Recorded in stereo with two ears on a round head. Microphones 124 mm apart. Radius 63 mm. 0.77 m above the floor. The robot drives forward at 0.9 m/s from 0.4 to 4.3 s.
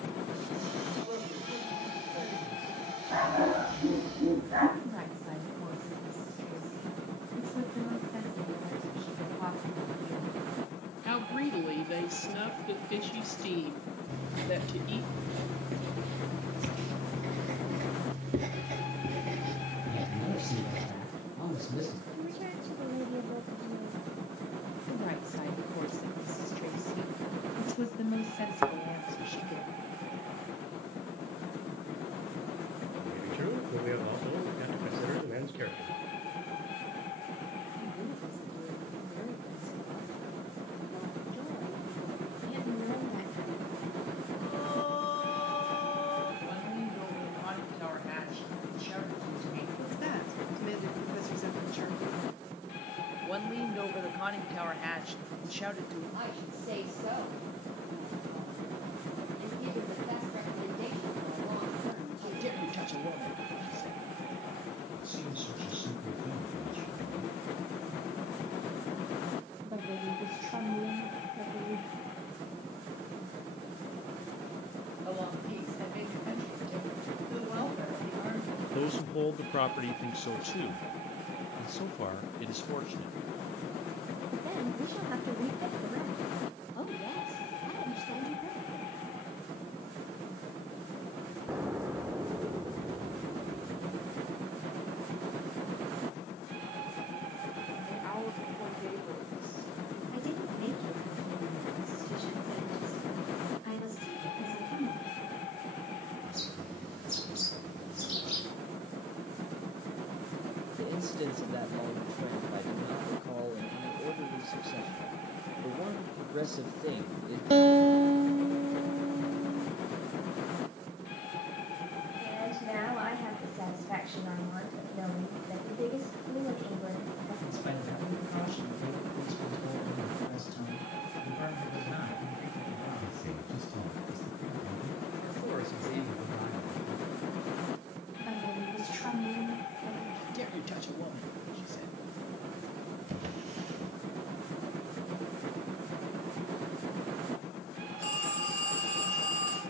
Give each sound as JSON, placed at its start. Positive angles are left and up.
{"t": 1.1, "sound": "a man speaking", "side_deg": -40, "distance_m": 3.0}
{"t": 3.1, "sound": "a dog barking", "side_deg": -25, "distance_m": 6.5}
{"t": 4.8, "sound": "a woman speaking", "side_deg": 0, "distance_m": 5.0}
{"t": 11.1, "sound": "a woman speaking", "side_deg": 55, "distance_m": 1.2}
{"t": 14.1, "sound": "writing", "side_deg": -55, "distance_m": 1.7}
{"t": 19.9, "sound": "a man speaking", "side_deg": 35, "distance_m": 5.5}
{"t": 22.1, "sound": "a woman speaking", "side_deg": -55, "distance_m": 0.6}
{"t": 24.9, "sound": "a woman speaking", "side_deg": 60, "distance_m": 1.5}
{"t": 28.6, "sound": "a thud", "side_deg": -15, "distance_m": 0.6}
{"t": 33.0, "sound": "a man speaking", "side_deg": -75, "distance_m": 2.0}
{"t": 37.8, "sound": "a woman speaking", "side_deg": 20, "distance_m": 2.0}
{"t": 42.4, "sound": "a woman speaking", "side_deg": 55, "distance_m": 2.5}
{"t": 44.4, "sound": "singing", "side_deg": 40, "distance_m": 1.4}
{"t": 46.4, "sound": "a woman speaking", "side_deg": 5, "distance_m": 5.5}
{"t": 49.8, "sound": "a woman speaking", "side_deg": 65, "distance_m": 1.8}
{"t": 53.2, "sound": "a woman speaking", "side_deg": -5, "distance_m": 1.0}
{"t": 56.1, "sound": "a woman speaking", "side_deg": -40, "distance_m": 1.4}
{"t": 62.2, "sound": "a man speaking", "side_deg": -50, "distance_m": 1.5}
{"t": 65.0, "sound": "a man speaking", "side_deg": -10, "distance_m": 5.0}
{"t": 69.6, "sound": "a woman speaking", "side_deg": -25, "distance_m": 1.4}
{"t": 75.0, "sound": "a woman speaking", "side_deg": -10, "distance_m": 5.5}
{"t": 78.7, "sound": "a man speaking", "side_deg": 45, "distance_m": 0.6}
{"t": 84.3, "sound": "a woman speaking", "side_deg": -20, "distance_m": 0.9}
{"t": 86.8, "sound": "a woman speaking", "side_deg": 30, "distance_m": 1.6}
{"t": 91.5, "sound": "an explosion", "side_deg": -10, "distance_m": 0.6}
{"t": 97.9, "sound": "a woman speaking", "side_deg": 10, "distance_m": 3.0}
{"t": 100.1, "sound": "a woman speaking", "side_deg": 45, "distance_m": 6.0}
{"t": 106.2, "sound": "a bird", "side_deg": 5, "distance_m": 5.5}
{"t": 110.8, "sound": "a man speaking", "side_deg": -30, "distance_m": 1.0}
{"t": 117.5, "sound": "a guitar", "side_deg": -45, "distance_m": 0.9}
{"t": 122.2, "sound": "a woman speaking", "side_deg": -5, "distance_m": 5.0}
{"t": 127.4, "sound": "a man speaking", "side_deg": 85, "distance_m": 3.5}
{"t": 133.0, "sound": "a man speaking", "side_deg": 60, "distance_m": 6.5}
{"t": 135.2, "sound": "a man speaking", "side_deg": 70, "distance_m": 2.5}
{"t": 138.2, "sound": "a woman speaking", "side_deg": 10, "distance_m": 6.0}
{"t": 140.2, "sound": "a man speaking", "side_deg": 50, "distance_m": 1.6}
{"t": 143.1, "sound": "a drawer", "side_deg": -55, "distance_m": 1.0}
{"t": 148.0, "sound": "a phone ringing", "side_deg": 15, "distance_m": 4.0}